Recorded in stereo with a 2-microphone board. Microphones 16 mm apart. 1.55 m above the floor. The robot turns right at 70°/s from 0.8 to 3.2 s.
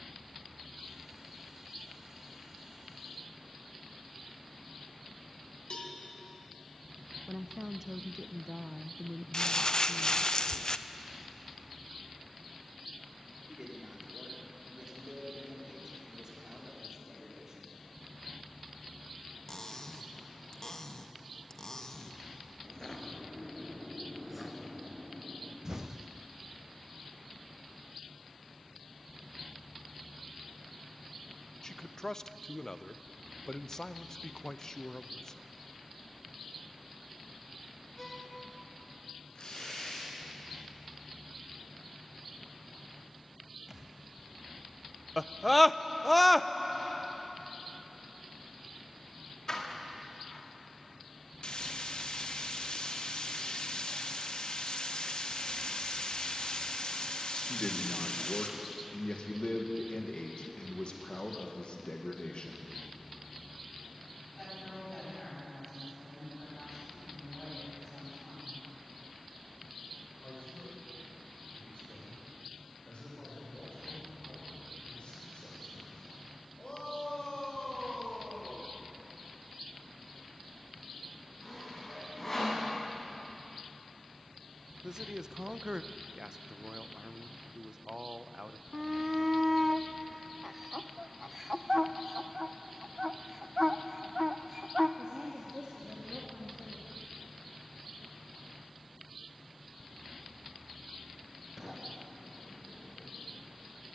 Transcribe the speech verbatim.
When I found Toby didn't die the minute he was killed. He did not work, which led him to his counter exploration. She could trust to another, but in silence be quite sure of herself. Ah! Ah! Ah! He did not work, and yet he lived and ate and was proud of his degradation. That girl with that hair has us having her house taken away for some time. I feel, he explained, as if I have lost my power to see such things. Oh! The city is conquered, gasped the royal army, who was all out of The land of this is a broken place.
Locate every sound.
5.7 s a cowbell: 50° left (ahead or behind), 2.5 m
7.3 s a woman speaking: 30° right (ahead or behind), 0.5 m
9.3 s crumpling: 45° left (ahead or behind), 0.6 m
13.5 s a man speaking: 40° right (ahead or behind), 4 m
19.5 s cutlery clinking: 30° left (ahead or behind), 0.9 m
22.6 s footsteps: 35° left (ahead or behind), 1.9 m; by 25.6 s 40° right (ahead or behind), 2 m
25.6 s an explosion: 35° right (ahead or behind), 0.7 m
31.6 s a man speaking: 35° left (ahead or behind), 0.7 m
38.0 s a violin: 10° left (ahead or behind), 2 m
39.4 s tearing paper: 45° left (ahead or behind), 5.5 m
43.7 s a thud: 25° right (ahead or behind), 2.5 m
45.2 s a scream: 5° right (ahead or behind), 0.7 m
49.5 s a door slam: 35° left (ahead or behind), 2 m
51.4 s frying: 60° left (ahead or behind), 1.4 m
57.5 s a man speaking: 85° left, 2 m
64.3 s a woman speaking: 20° left (ahead or behind), 9.5 m
70.2 s a man speaking: 85° left, 7.5 m
76.6 s a shout: 55° left (ahead or behind), 6.5 m
81.4 s sawing: 15° left (ahead or behind), 9 m
84.8 s a man speaking: 50° right (ahead or behind), 0.8 m
88.7 s a shout: 15° right (ahead or behind), 0.6 m
95.0 s a woman speaking: 80° right, 2.5 m
101.6 s a sliding door: 25° right (ahead or behind), 5 m